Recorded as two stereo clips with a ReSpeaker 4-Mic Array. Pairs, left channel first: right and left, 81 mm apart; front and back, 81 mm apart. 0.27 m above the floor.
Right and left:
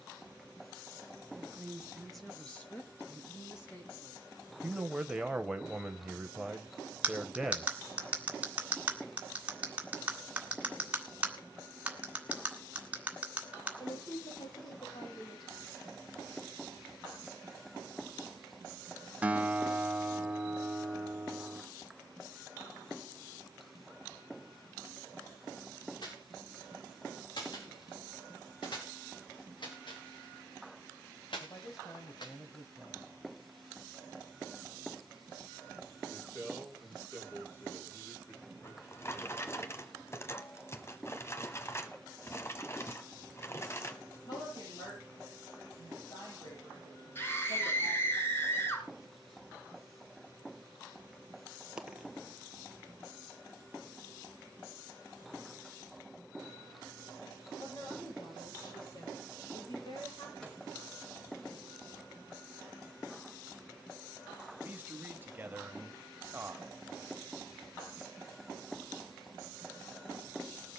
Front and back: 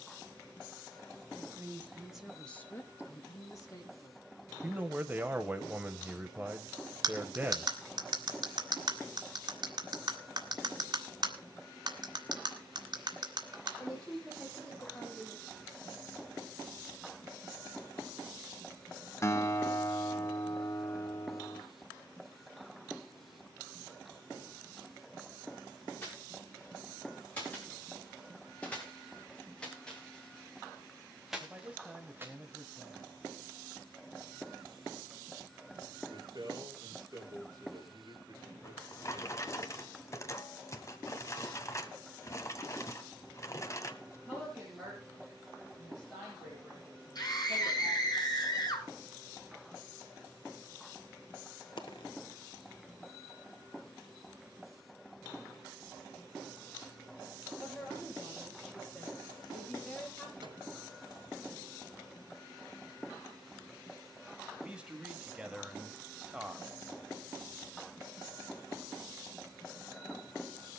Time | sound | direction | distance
1.3 | a woman speaking | 150° left | 1.5 m
4.6 | a man speaking | 160° left | 0.9 m
7.0 | cutlery clinking | 160° left | 1.7 m
13.8 | a woman speaking | 80° right | 9.5 m
19.2 | a guitar | 25° left | 0.8 m
26.0 | footsteps | 70° right | 8 m
31.4 | a man speaking | 115° right | 1.4 m
36.1 | a man speaking | 145° right | 4.5 m
38.6 | a drawer | 40° right | 1.1 m
44.3 | a woman speaking | 95° right | 6 m
47.1 | a scream | 35° right | 3.5 m
51.8 | a dropped coin | 10° left | 1.3 m
57.6 | a woman speaking | 80° right | 6 m
60.4 | a microwave | 170° right | 4 m
64.6 | a man speaking | 120° left | 1.5 m